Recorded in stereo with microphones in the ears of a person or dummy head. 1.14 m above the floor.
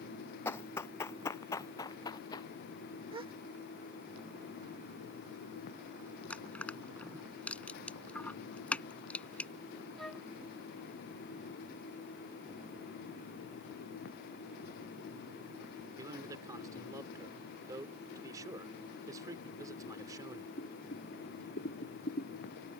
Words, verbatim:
Though, to be sure, his frequent visits might have shown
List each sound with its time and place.
0.5 s running footsteps: 15° left (ahead or behind); by 2.5 s 25° left (ahead or behind)
3.1 s a gasp: 25° right (ahead or behind)
6.3 s crushing: 10° left (ahead or behind)
10.0 s a flute: centre (ahead or behind)
16.0 s a man speaking: 20° right (ahead or behind)
20.6 s boiling: 55° left (ahead or behind)